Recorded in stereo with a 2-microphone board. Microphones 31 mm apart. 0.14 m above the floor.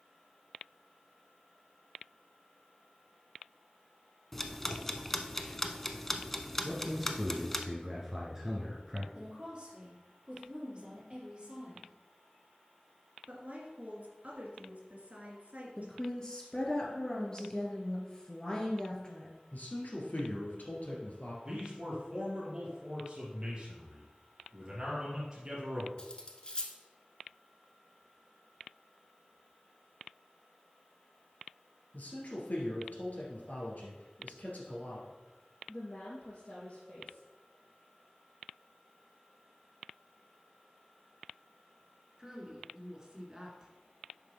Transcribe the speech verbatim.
What was food to gratify his hunger, Frank? In a crossway, with rooms on every side. But life holds other things besides sight. The queen spread out her arms again and went flying after it. The central figure of Toltec mythology. These were formidable forts of masonry, with an armament together of... The central figure of Toltec mythology is Quetzalcoatl. The man puts down his face. Surely you will see that.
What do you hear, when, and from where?
4.3 s ticking: 10° left (ahead or behind), 0.6 m
6.6 s a man speaking: 15° right (ahead or behind), 1.6 m
9.2 s a woman speaking: 30° right (ahead or behind), 4 m
13.3 s a woman speaking: 50° right (ahead or behind), 2 m
15.8 s a woman speaking: 25° left (ahead or behind), 2 m
19.5 s a man speaking: 60° left (ahead or behind), 2.5 m
21.4 s a man speaking: 25° right (ahead or behind), 3.5 m
26.0 s cutlery clinking: 35° left (ahead or behind), 1.0 m
31.9 s a man speaking: 60° left (ahead or behind), 2.5 m
35.7 s a woman speaking: 50° left (ahead or behind), 3 m
42.2 s a woman speaking: 20° right (ahead or behind), 1.9 m